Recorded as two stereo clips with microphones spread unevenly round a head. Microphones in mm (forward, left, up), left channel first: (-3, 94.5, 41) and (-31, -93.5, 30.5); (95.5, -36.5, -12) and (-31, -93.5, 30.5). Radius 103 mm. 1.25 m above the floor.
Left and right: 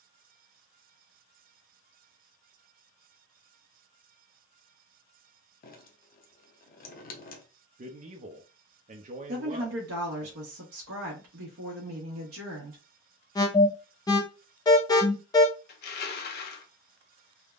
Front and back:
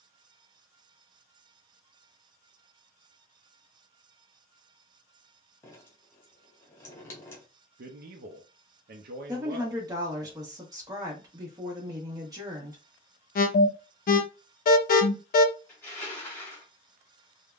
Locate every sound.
5.6 s dripping: 70° left, 0.7 m
7.8 s a man speaking: 140° right, 0.5 m
9.3 s a woman speaking: 90° right, 1.0 m
13.3 s an alarm: 20° left, 0.5 m
15.7 s crushing: 110° left, 0.6 m